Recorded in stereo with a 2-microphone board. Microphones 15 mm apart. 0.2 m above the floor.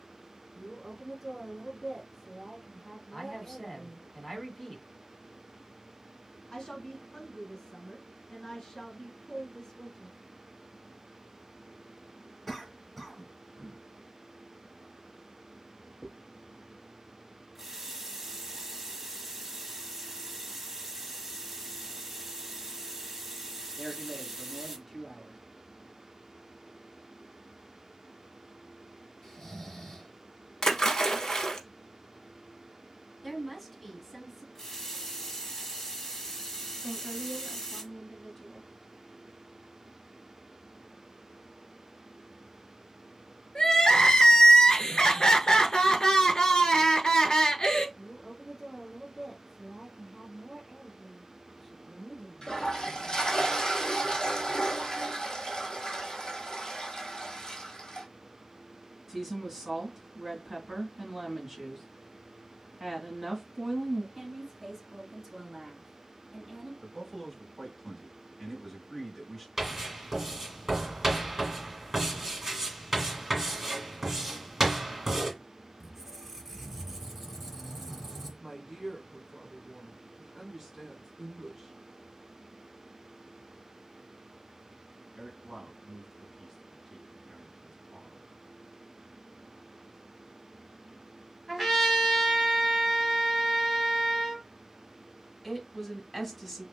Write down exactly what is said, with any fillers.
You open the door a little bit so that I can have more I have energy. said, and I repeat, I shall be hungry this summer, and I shall be cold this winter. They are delayed for more than two hours. There must be some symphony of one individual. You open the door a little bit so I can have more energy. Season with salt, red pepper, and lemon juice. Add enough boiling. Henry's face broke into a laugh. And Anna. The buffaloes were quite plenty, and it was agreed that we should. My dear, her father warned, he understands English. Eric Cloud moved to the piece of the tape from Harrington's father. It was an ecstasy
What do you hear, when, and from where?
0.6 s a woman speaking: 30° right (ahead or behind), 1.2 m
3.1 s a man speaking: 30° left (ahead or behind), 1.4 m
6.5 s a woman speaking: 50° left (ahead or behind), 1.6 m
12.5 s a cough: 10° left (ahead or behind), 1.4 m
16.0 s a dropped coin: 5° left (ahead or behind), 0.6 m
17.6 s a running tap: 20° right (ahead or behind), 0.7 m
23.8 s a man speaking: 5° right (ahead or behind), 2 m
29.2 s snoring: 40° left (ahead or behind), 1.5 m
30.6 s a splash: 45° left (ahead or behind), 0.8 m
33.2 s a woman speaking: 15° left (ahead or behind), 1.4 m
34.5 s a running tap: 25° left (ahead or behind), 1.0 m
36.8 s a woman speaking: 20° left (ahead or behind), 1.4 m
43.5 s crying: 60° left (ahead or behind), 0.6 m
48.0 s a woman speaking: 10° left (ahead or behind), 1.6 m
52.4 s a toilet flushing: 70° left (ahead or behind), 1.1 m
59.1 s a woman speaking: 30° right (ahead or behind), 1.8 m
64.2 s a woman speaking: centre (ahead or behind), 2 m
66.8 s a man speaking: 10° right (ahead or behind), 1.6 m
69.6 s writing: 20° right (ahead or behind), 2 m
75.8 s a squeak: 15° right (ahead or behind), 1.1 m
78.4 s a woman speaking: 25° right (ahead or behind), 2 m
85.2 s a man speaking: 35° right (ahead or behind), 2.0 m
91.5 s a trumpet: 5° left (ahead or behind), 2 m
95.4 s a woman speaking: 5° left (ahead or behind), 1.2 m